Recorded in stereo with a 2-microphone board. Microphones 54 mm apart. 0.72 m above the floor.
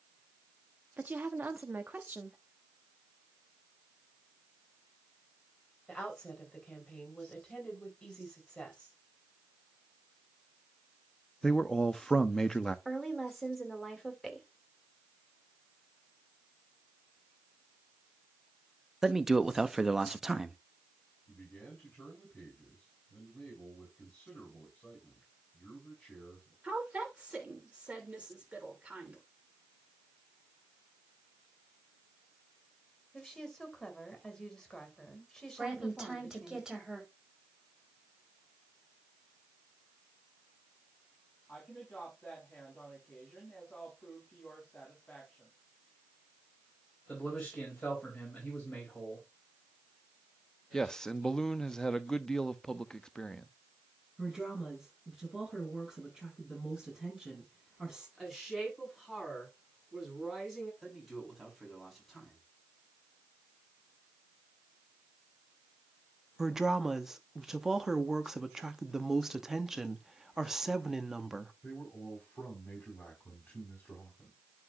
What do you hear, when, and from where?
1.0 s a woman speaking: 40° right (ahead or behind), 1.0 m
5.9 s a woman speaking: 20° left (ahead or behind), 4 m
11.4 s a man speaking: 10° left (ahead or behind), 0.7 m
12.8 s a woman speaking: 5° left (ahead or behind), 2.5 m
19.0 s a man speaking: 10° right (ahead or behind), 0.6 m
21.3 s a man speaking: 25° left (ahead or behind), 6 m
26.6 s a woman speaking: 25° right (ahead or behind), 3 m
33.1 s a woman speaking: 10° left (ahead or behind), 2.5 m
35.6 s a woman speaking: 10° right (ahead or behind), 4.5 m
41.5 s a woman speaking: 25° left (ahead or behind), 4.5 m
47.1 s a man speaking: 20° left (ahead or behind), 4.5 m
50.7 s a man speaking: 10° left (ahead or behind), 0.6 m
54.2 s a woman speaking: 5° right (ahead or behind), 7.5 m
58.2 s a woman speaking: 5° left (ahead or behind), 6.5 m
60.8 s a man speaking: centre (ahead or behind), 6 m
66.4 s a woman speaking: 10° right (ahead or behind), 0.9 m
71.6 s a man speaking: 30° left (ahead or behind), 5 m